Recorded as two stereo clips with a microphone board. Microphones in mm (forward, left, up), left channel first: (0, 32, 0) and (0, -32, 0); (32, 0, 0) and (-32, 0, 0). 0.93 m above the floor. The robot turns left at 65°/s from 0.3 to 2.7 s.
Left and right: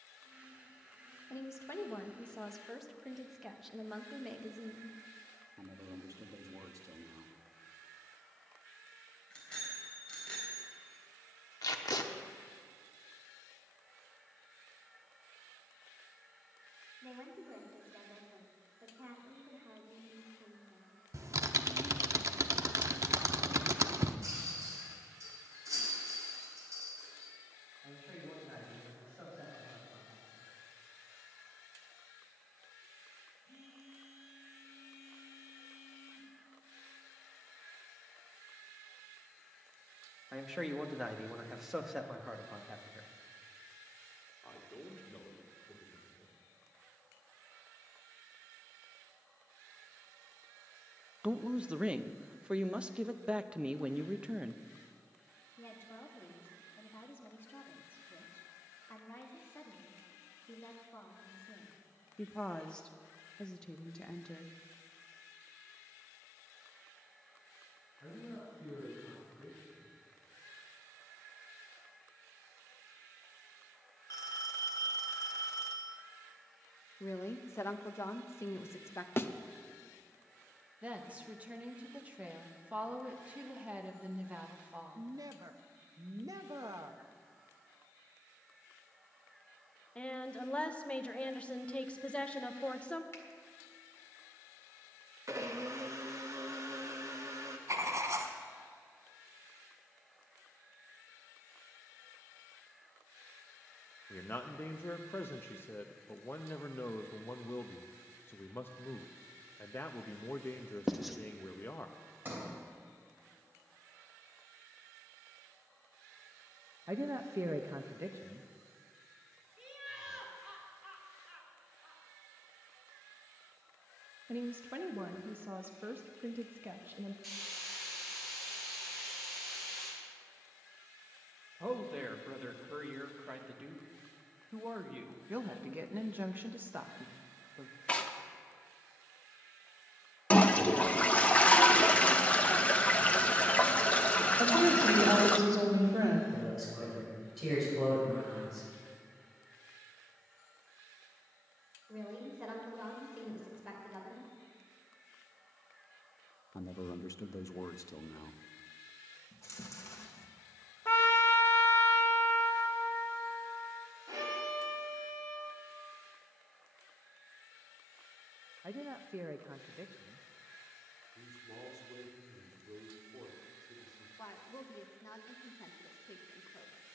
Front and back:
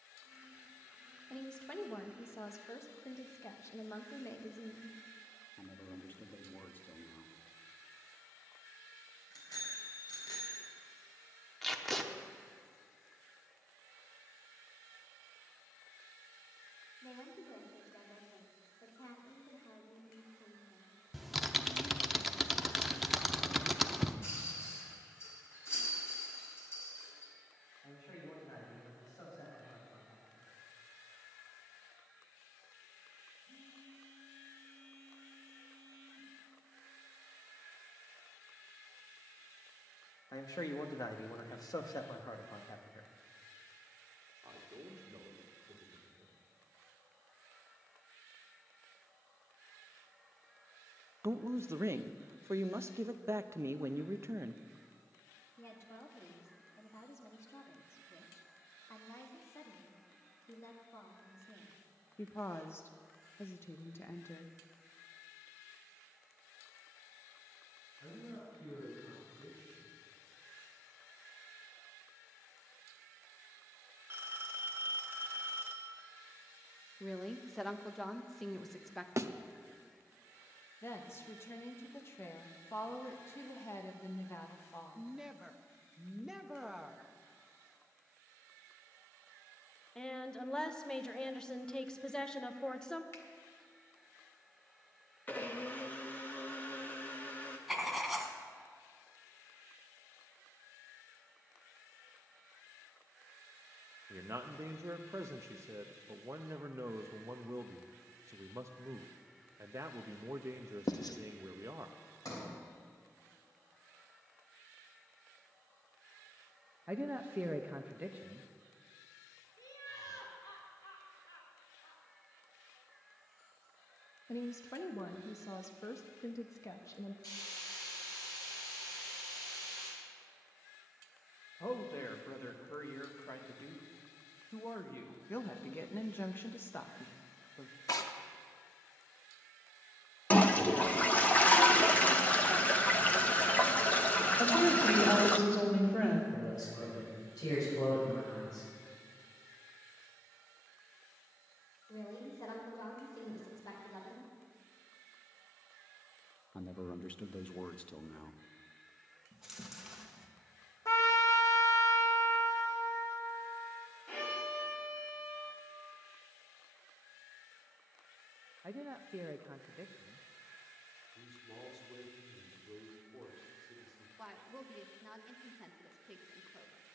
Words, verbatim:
When he was twenty-one, he saw his first printed sketch in a monthly magazine. I never understood those words till now. They went to bed step by step, but Kathleen could hardly keep comfortable. I'm sure you wouldn't, Maggie. This is so sentimental. I am sure you won't deny me when I have so set my heart upon having her. I don't know, Queen. Don't lose the ring, for you must give it back to me when you return. He had twelve rings, but without as many strawberries, which, unrising suddenly, he let fall in dismay. He paused, hesitating to enter. I'm not your competition. Really? Said Uncle John, seeing it was expected. Thence, returning to the trail, follow it to the head of the Nevada Fall. Never! Never! And unless Major Anderson takes possession of Fort Sumter... We are not in danger at present, she said, but one never knows when one will be, so we must move, and that will be more dangerous than staying where we are. I do not fear a contradiction. When he was twenty-one, he saw his first printed sketch in a... "Ho there, brother courier," cried the Duke. "Who are you?" "You'll have to get an injunction to stop me." But... I looked squinted. Tears flowed from my eyes. Really? Said Uncle John, seeing it was expected of him. I never understood those words till now. I do not fear a contradiction. Two small swings and Rose Port. Why, we'll be as snug and contented as pigs in clover.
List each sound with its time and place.
1.3 s a woman speaking: 85° left, 1.1 m; by 5.0 s 5° right, 1.1 m
5.6 s a man speaking: 60° right, 1.2 m
9.3 s a bicycle bell: 15° left, 3.5 m
11.6 s tape being pulled: 85° left, 0.9 m
17.0 s a woman speaking: 35° right, 2 m
21.1 s typing on a keyboard: 95° right, 0.6 m
24.2 s a rattle: 50° right, 5.5 m
27.8 s a man speaking: 25° right, 5.5 m
33.4 s a phone buzzing: 55° left, 3 m
40.3 s a man speaking: 5° right, 1.1 m
44.4 s a man speaking: 150° left, 1.9 m
51.2 s a woman speaking: 160° right, 0.5 m
55.6 s a woman speaking: 40° left, 1.7 m
62.2 s a woman speaking: 20° left, 0.6 m
68.0 s a man speaking: straight ahead, 5.5 m
74.1 s a phone ringing: 125° left, 0.9 m
77.0 s a woman speaking: 85° left, 0.7 m
79.2 s a thud: 140° left, 0.6 m
80.8 s a woman speaking: 30° right, 1.1 m
85.0 s a woman speaking: 100° right, 0.8 m
90.0 s a woman speaking: 60° left, 0.7 m
93.1 s a finger snap: 45° left, 1.8 m
95.3 s a blender: 60° right, 1.1 m
97.7 s writing: 95° right, 1.3 m
104.1 s a man speaking: 145° left, 0.6 m
110.9 s writing: straight ahead, 0.6 m
112.2 s a sliding door: 30° right, 3 m
116.9 s a man speaking: 120° right, 0.6 m
119.6 s laughter: 10° right, 2 m
124.3 s a woman speaking: 35° right, 0.8 m
127.2 s frying: straight ahead, 6.5 m
131.6 s a man speaking: 15° right, 1.2 m
135.3 s a woman speaking: 40° right, 0.8 m
137.9 s tearing paper: 20° left, 0.8 m
140.3 s a toilet flushing: 40° left, 0.7 m
144.4 s a woman speaking: 65° right, 3 m
146.3 s a man speaking: straight ahead, 5.5 m
151.9 s a woman speaking: 15° right, 3 m
156.5 s a man speaking: 70° left, 0.6 m
159.3 s chewing: 95° left, 1.2 m
160.8 s a trumpet: 40° left, 0.8 m
164.1 s a violin: 70° right, 4 m
168.6 s a man speaking: 135° right, 0.5 m
171.2 s a man speaking: 90° right, 2 m
174.2 s a woman speaking: 100° left, 1.2 m